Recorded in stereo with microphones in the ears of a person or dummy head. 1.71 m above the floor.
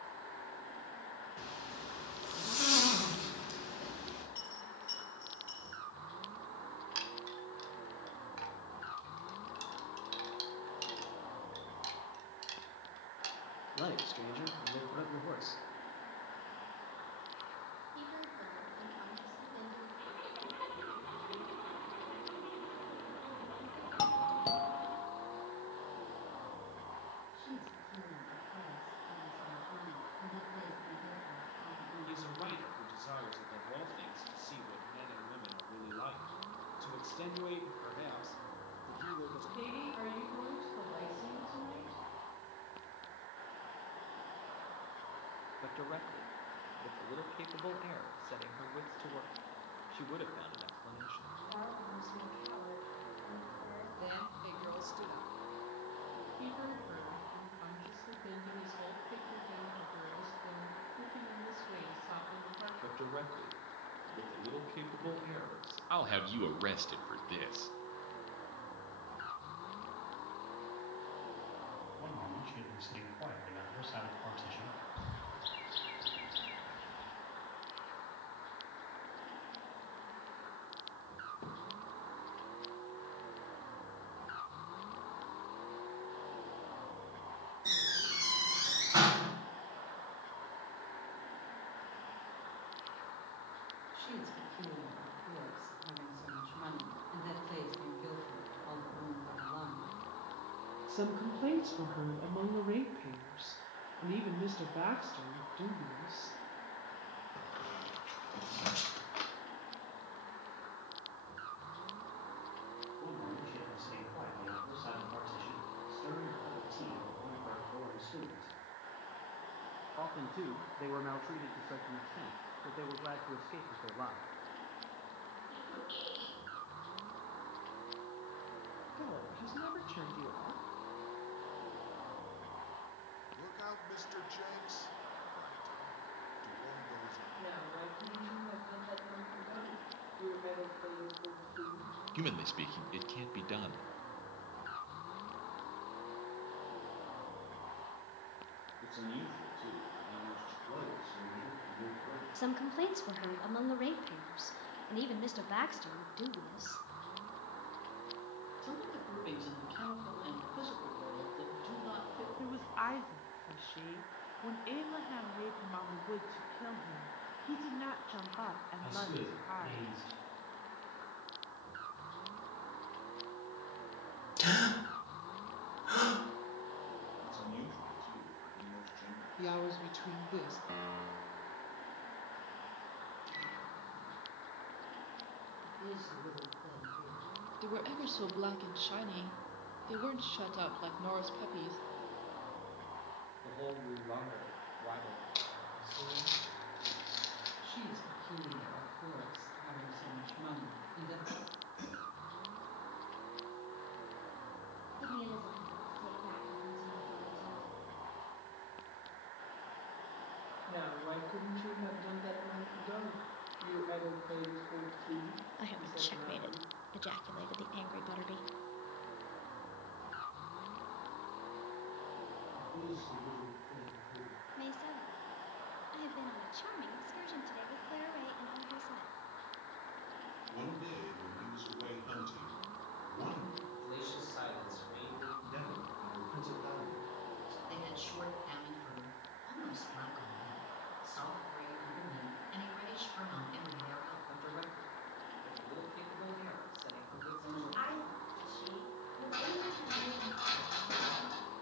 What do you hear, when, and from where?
1.4 s a zipper: 40° left (ahead or behind), 1.6 m
4.3 s a dropped coin: 10° left (ahead or behind), 5 m
7.0 s a chime: 85° right, 0.9 m
13.8 s a man speaking: 65° left (ahead or behind), 1.2 m
17.9 s a woman speaking: 75° right (ahead or behind), 2 m
20.0 s a zipper: 5° left (ahead or behind), 4 m
24.0 s a doorbell: 25° left (ahead or behind), 1.3 m
27.3 s a woman speaking: 25° left (ahead or behind), 6 m
32.1 s a man speaking: 45° left (ahead or behind), 1.3 m
37.8 s a man speaking: 75° left (ahead or behind), 1.3 m
39.5 s a woman speaking: centre (ahead or behind), 1.5 m
45.6 s a man speaking: 35° left (ahead or behind), 0.7 m
51.5 s a woman speaking: 45° left (ahead or behind), 1.7 m
54.0 s a woman speaking: 80° right, 0.9 m
56.4 s a woman speaking: 55° right (ahead or behind), 1.2 m
62.8 s a man speaking: 50° right (ahead or behind), 1.1 m
65.9 s a man speaking: 70° right (ahead or behind), 0.6 m
72.0 s a man speaking: 5° left (ahead or behind), 3.5 m
75.0 s a bird: 60° left (ahead or behind), 0.5 m
81.4 s a thud: 40° left (ahead or behind), 1.5 m
87.7 s a door slam: 20° right (ahead or behind), 1.1 m
93.9 s a woman speaking: 10° right (ahead or behind), 4.5 m
100.9 s a woman speaking: 45° right (ahead or behind), 0.6 m
107.3 s a squeak: 35° left (ahead or behind), 1.0 m
113.0 s a man speaking: 5° right (ahead or behind), 3 m
120.0 s a man speaking: 15° right (ahead or behind), 0.6 m
125.5 s a squeak: 10° left (ahead or behind), 7 m
129.0 s a woman speaking: 60° left (ahead or behind), 0.7 m
133.4 s a man speaking: 85° left, 0.9 m
137.4 s a woman speaking: 15° right (ahead or behind), 3 m
142.2 s a man speaking: 45° right (ahead or behind), 0.5 m
148.8 s a man speaking: 35° right (ahead or behind), 1.1 m
150.7 s a man speaking: 35° left (ahead or behind), 3 m
152.3 s a woman speaking: 65° left (ahead or behind), 1.0 m
158.6 s a man speaking: 5° right (ahead or behind), 3 m
162.4 s a woman speaking: 10° left (ahead or behind), 0.6 m
168.8 s a man speaking: 45° left (ahead or behind), 6 m
174.4 s a gasp: 85° left, 2 m
177.2 s a man speaking: 55° left (ahead or behind), 2.5 m
179.4 s a woman speaking: 55° left (ahead or behind), 1.0 m
180.7 s a piano: 15° right (ahead or behind), 0.7 m
183.3 s a microwave: 70° right (ahead or behind), 1.4 m
185.6 s a man speaking: 40° right (ahead or behind), 2 m
187.6 s a woman speaking: 35° right (ahead or behind), 0.6 m
193.4 s a man speaking: 30° right (ahead or behind), 2 m
195.3 s crumpling: 25° left (ahead or behind), 1.4 m
197.6 s a woman speaking: 25° right (ahead or behind), 2 m
201.2 s a cough: 35° left (ahead or behind), 6 m
205.0 s a woman speaking: 10° left (ahead or behind), 1.6 m
210.7 s a woman speaking: 20° right (ahead or behind), 2.5 m
215.6 s a woman speaking: 45° left (ahead or behind), 0.5 m
222.5 s a man speaking: 60° left (ahead or behind), 2.5 m
224.6 s a woman speaking: 65° left (ahead or behind), 1.0 m
230.5 s a man speaking: 60° right (ahead or behind), 3 m
233.7 s a man speaking: 60° left (ahead or behind), 3 m
235.4 s a man speaking: 75° right (ahead or behind), 1.9 m
237.7 s a woman speaking: 5° right (ahead or behind), 5.5 m
244.3 s a man speaking: 60° left (ahead or behind), 2.5 m
247.4 s a woman speaking: 40° left (ahead or behind), 3 m
249.3 s footsteps: 25° left (ahead or behind), 5 m; by 251.5 s 40° left (ahead or behind), 4.5 m